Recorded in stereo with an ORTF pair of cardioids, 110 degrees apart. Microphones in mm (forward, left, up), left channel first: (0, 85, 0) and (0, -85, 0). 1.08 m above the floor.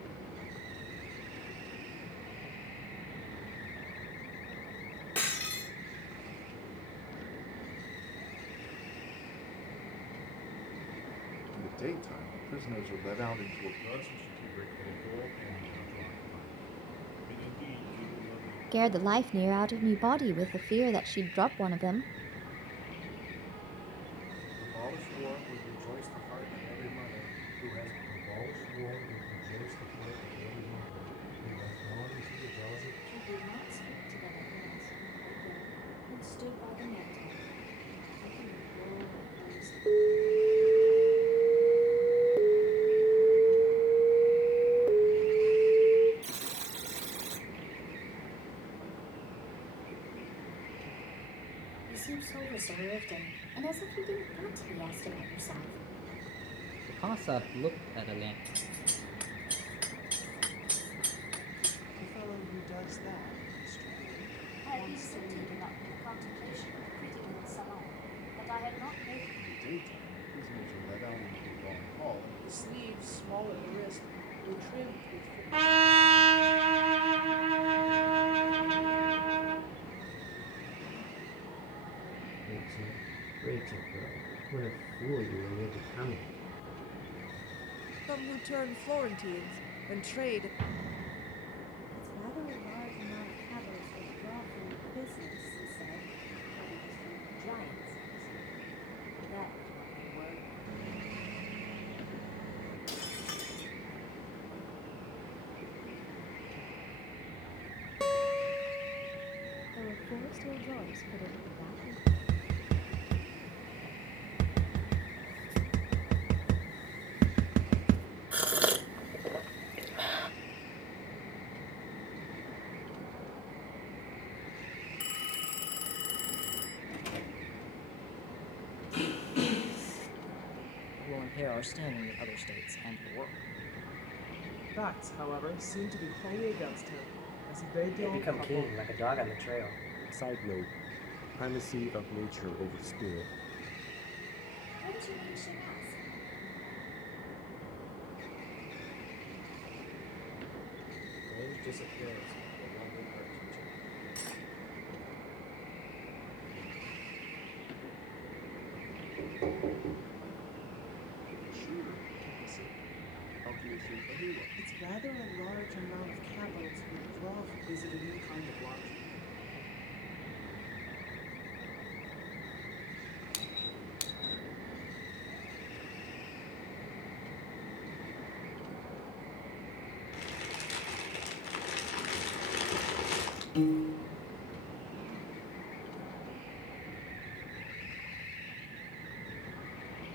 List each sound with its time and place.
5.2 s breaking glass: 10° left, 4 m
11.5 s a man speaking: 10° left, 2.5 m
13.8 s a man speaking: 65° left, 3.5 m
18.7 s a woman speaking: 25° right, 0.5 m
24.6 s a man speaking: 10° left, 3.5 m
28.1 s a man speaking: 50° left, 4.5 m
33.1 s a woman speaking: 70° left, 3.5 m
39.9 s an alarm: 10° right, 1.4 m
46.2 s a buzzer: 40° right, 1.1 m
51.9 s a woman speaking: 15° left, 3.5 m
56.9 s a man speaking: 30° right, 1.0 m
58.5 s scissors: 10° right, 2.5 m
62.0 s a woman speaking: 40° left, 1.8 m
64.7 s a woman speaking: 15° left, 6 m
69.3 s a man speaking: 45° left, 1.8 m
72.4 s a woman speaking: 50° right, 1.9 m
75.5 s a trumpet: 35° right, 1.5 m
82.5 s a woman speaking: 5° left, 4.5 m
88.1 s a woman speaking: 50° left, 0.8 m
90.6 s an explosion: 40° right, 0.8 m
92.0 s a woman speaking: 20° left, 2 m
97.3 s a woman speaking: 65° left, 5.5 m
100.7 s a microwave: 55° right, 1.4 m
102.9 s breaking glass: 65° left, 5.5 m
108.0 s a guitar: 5° left, 0.9 m
109.8 s a woman speaking: 25° left, 0.8 m
112.1 s tapping: 50° right, 0.6 m
118.3 s a gasp: 10° right, 1.5 m
125.0 s a phone ringing: 65° left, 0.8 m
126.9 s a rattle: 45° left, 1.7 m
128.9 s throat clearing: 40° left, 1.4 m
131.0 s a man speaking: 35° left, 0.7 m
134.8 s a woman speaking: 20° left, 1.1 m
138.0 s a man speaking: 15° left, 3 m
140.1 s a man speaking: 20° left, 0.7 m
144.8 s a woman speaking: 55° left, 4 m
151.3 s a man speaking: 50° left, 3.5 m
154.2 s cutlery clinking: 10° left, 3.5 m
159.2 s knocking: 65° right, 1.1 m
161.4 s a man speaking: 50° right, 1.8 m
164.6 s a woman speaking: 35° left, 2 m
167.7 s a man speaking: 15° left, 3.5 m
173.3 s a squeak: 55° left, 1.2 m
180.1 s crumpling: 70° left, 2.5 m
183.6 s a piano: 55° left, 2 m